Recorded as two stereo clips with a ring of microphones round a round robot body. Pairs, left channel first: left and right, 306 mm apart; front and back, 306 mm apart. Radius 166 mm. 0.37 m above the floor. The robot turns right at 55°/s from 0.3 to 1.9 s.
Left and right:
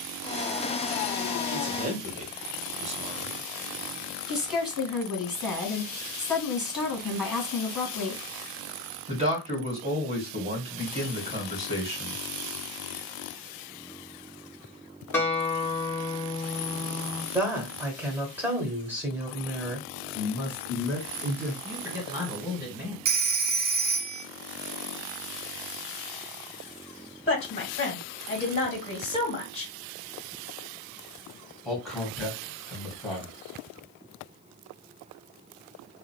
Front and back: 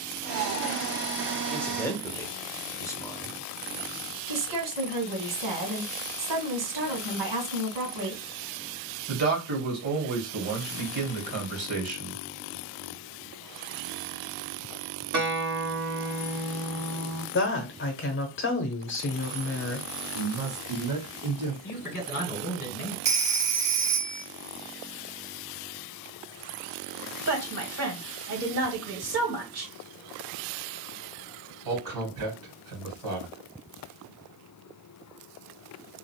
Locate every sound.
1.5 s a man speaking: 90° right, 0.8 m; by 3.3 s 65° right, 0.8 m
4.3 s a woman speaking: straight behind, 2.5 m
9.1 s a man speaking: 155° right, 2.5 m
15.1 s a guitar: 170° left, 1.3 m
17.3 s a woman speaking: 10° right, 0.9 m
20.1 s a man speaking: 175° left, 2.5 m
21.6 s a man speaking: 15° right, 1.5 m
23.1 s a phone ringing: 125° right, 0.5 m
27.3 s a woman speaking: 155° left, 1.5 m
31.6 s a man speaking: straight behind, 2 m